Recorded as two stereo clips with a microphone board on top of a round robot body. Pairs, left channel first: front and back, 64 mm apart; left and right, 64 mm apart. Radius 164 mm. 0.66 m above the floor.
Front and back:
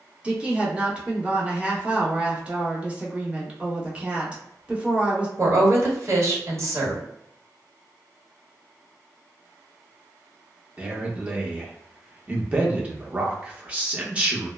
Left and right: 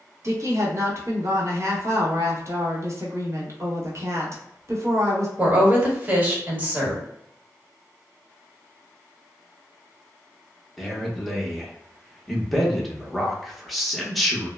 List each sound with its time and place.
0.2 s a woman speaking: 115° right, 1.3 m
5.4 s a woman speaking: 150° right, 1.5 m
10.8 s a man speaking: straight behind, 1.1 m